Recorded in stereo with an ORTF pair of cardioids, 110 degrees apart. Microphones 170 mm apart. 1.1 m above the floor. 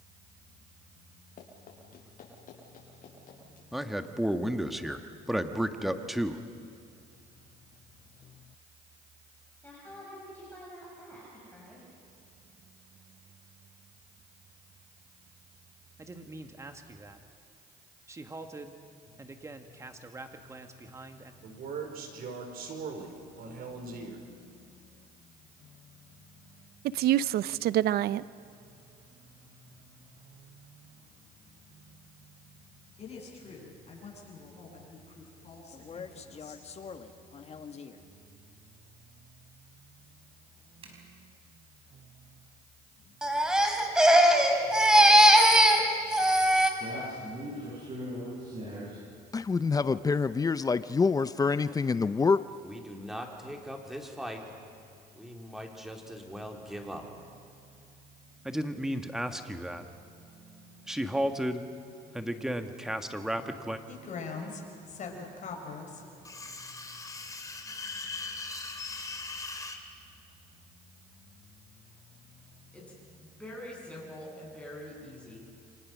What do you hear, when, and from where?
1.4 s running footsteps: 55° left, 5 m; by 3.6 s 50° left, 8.5 m
3.7 s a man speaking: straight ahead, 1.5 m
9.6 s a woman speaking: 10° left, 7 m
16.0 s a man speaking: 15° right, 2 m
21.4 s a man speaking: 60° right, 4.5 m
26.9 s a woman speaking: 70° right, 0.7 m
33.0 s a woman speaking: 40° left, 9.5 m
35.7 s a man speaking: 40° left, 2 m
40.8 s a zipper: 35° right, 5 m
43.2 s a baby crying: 5° right, 3 m
46.8 s a man speaking: 35° right, 10 m
49.3 s a man speaking: 20° left, 0.6 m
52.5 s a man speaking: straight ahead, 3.5 m
58.5 s a man speaking: 5° right, 1.7 m
63.9 s a woman speaking: 50° left, 5.5 m
66.2 s cutlery clinking: 20° left, 2.5 m
72.7 s a woman speaking: 5° left, 8.5 m